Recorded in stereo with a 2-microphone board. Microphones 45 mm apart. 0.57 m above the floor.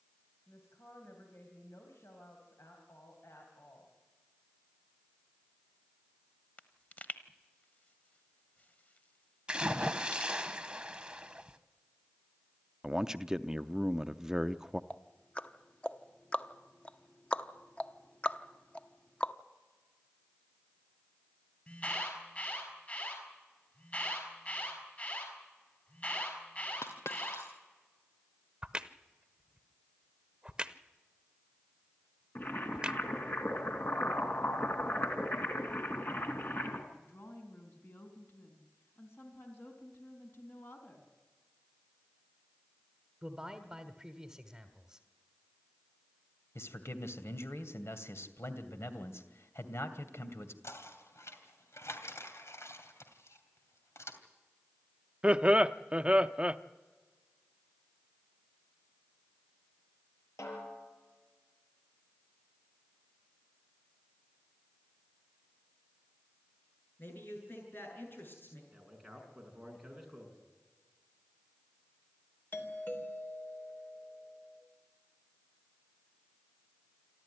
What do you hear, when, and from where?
0.5 s a woman speaking: 70° left (ahead or behind), 4 m
6.6 s a pop: 35° left (ahead or behind), 1.1 m
9.5 s a splash: 20° right (ahead or behind), 0.9 m
12.8 s a man speaking: 15° right (ahead or behind), 0.6 m
14.9 s ticking: 25° left (ahead or behind), 0.9 m
21.7 s an alarm: 35° left (ahead or behind), 6.5 m
26.8 s a dropped coin: 65° left (ahead or behind), 2.5 m
28.6 s a crack: 20° right (ahead or behind), 0.7 m
32.4 s boiling: 50° left (ahead or behind), 3 m
36.9 s a woman speaking: 55° left (ahead or behind), 5 m
43.2 s a man speaking: 15° right (ahead or behind), 1.4 m
46.5 s a man speaking: 70° left (ahead or behind), 2.5 m
50.6 s knocking: 75° left (ahead or behind), 2.5 m
55.2 s laughter: 25° right (ahead or behind), 0.6 m
60.4 s a snare drum: 85° left, 7 m
67.0 s a man speaking: 45° left (ahead or behind), 9 m
68.7 s a man speaking: 5° right (ahead or behind), 7 m
72.5 s a doorbell: 50° left (ahead or behind), 3 m